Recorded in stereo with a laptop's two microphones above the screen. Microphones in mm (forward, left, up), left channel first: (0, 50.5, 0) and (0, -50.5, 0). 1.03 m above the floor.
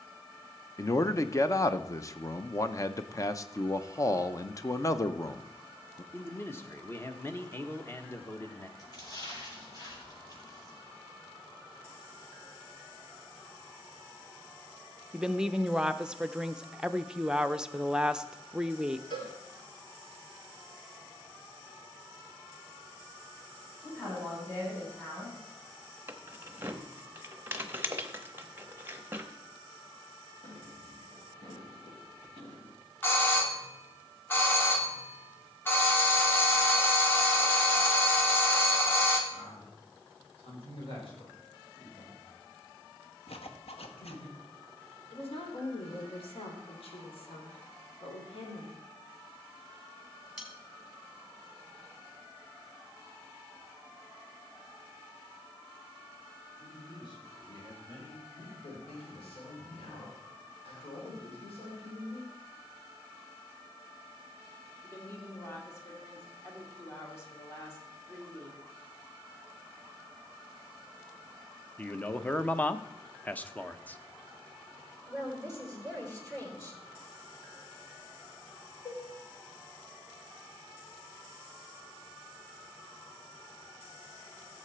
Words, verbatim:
In order to get out of this room, one had to pass through a hall into another room. In the ministry, we have many able and devoted men. You've been leaving your office for drinks every few hours for the last three weeks. You've had a long day at this house. Something is extra. It was not only with herself that she was sunk, but with Henry. You've been leaving your office for drinks every few hours for the last three weeks. Do you know her, Mama? Asked Florence. Well, this is very strange.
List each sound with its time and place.
0.8 s a man speaking: 35° left (ahead or behind), 0.5 m
6.1 s a man speaking: 25° left (ahead or behind), 1.4 m
8.8 s a splash: 40° left (ahead or behind), 6 m
15.1 s a woman speaking: 10° right (ahead or behind), 0.6 m
19.1 s a cowbell: 55° left (ahead or behind), 7.5 m
23.8 s a woman speaking: 30° left (ahead or behind), 8.5 m
26.1 s keys jangling: 20° right (ahead or behind), 0.8 m
30.4 s footsteps: 80° left, 5 m; by 32.8 s 60° left (ahead or behind), 5.5 m
33.0 s a doorbell: 20° left (ahead or behind), 1.4 m
39.3 s a man speaking: 65° left (ahead or behind), 5 m
43.3 s a zipper: 75° left (ahead or behind), 1.3 m
45.1 s a woman speaking: 65° left (ahead or behind), 3.5 m
50.4 s cutlery clinking: 5° right (ahead or behind), 3.5 m
56.6 s a man speaking: 50° left (ahead or behind), 4 m
58.3 s a man speaking: 80° left, 3.5 m
64.8 s a woman speaking: 30° left (ahead or behind), 2 m
71.8 s a man speaking: 15° left (ahead or behind), 0.5 m
75.1 s a woman speaking: 25° left (ahead or behind), 4.5 m
78.8 s a cowbell: 50° left (ahead or behind), 4.5 m